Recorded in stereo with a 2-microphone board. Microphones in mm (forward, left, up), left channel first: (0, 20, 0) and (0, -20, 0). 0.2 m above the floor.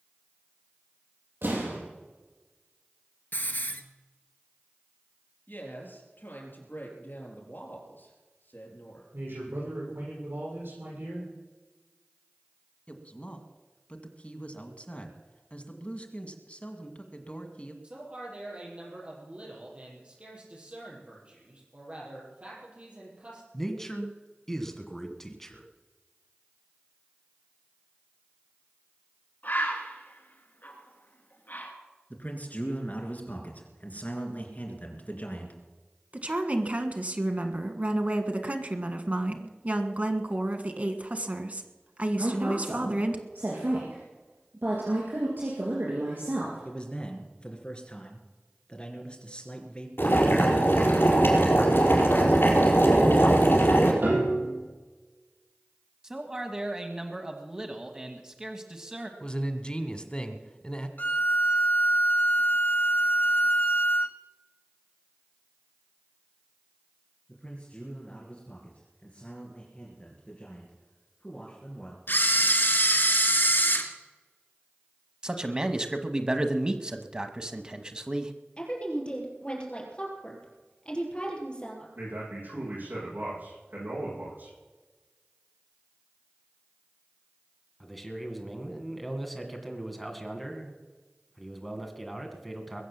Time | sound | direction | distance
1.4 | an explosion | 70° right (ahead or behind) | 5 m
3.3 | a hiss | 60° left (ahead or behind) | 1.4 m
5.5 | a woman speaking | 60° left (ahead or behind) | 4 m
9.1 | a man speaking | 80° right | 10 m
12.9 | a woman speaking | 35° left (ahead or behind) | 1.8 m
17.8 | a man speaking | 35° right (ahead or behind) | 6 m
23.5 | a man speaking | 10° left (ahead or behind) | 1.6 m
29.4 | a bird | 55° left (ahead or behind) | 3 m
32.1 | a man speaking | 45° left (ahead or behind) | 3 m
36.1 | a woman speaking | 40° right (ahead or behind) | 1.5 m
42.2 | a woman speaking | 60° right (ahead or behind) | 3.5 m
46.6 | a man speaking | 25° left (ahead or behind) | 2.5 m
50.0 | boiling | 70° left (ahead or behind) | 4 m
54.0 | a piano | 65° right (ahead or behind) | 5.5 m
56.0 | a man speaking | 20° right (ahead or behind) | 1.3 m
59.2 | a man speaking | 25° left (ahead or behind) | 1.3 m
61.0 | a violin | 50° left (ahead or behind) | 0.7 m
67.3 | a man speaking | 35° left (ahead or behind) | 3.5 m
72.1 | a camera shutter | 65° left (ahead or behind) | 1.9 m
75.2 | a man speaking | 20° right (ahead or behind) | 1.0 m
78.6 | a woman speaking | 25° left (ahead or behind) | 4 m
82.0 | a man speaking | 60° right (ahead or behind) | 9 m
87.8 | a man speaking | centre (ahead or behind) | 2 m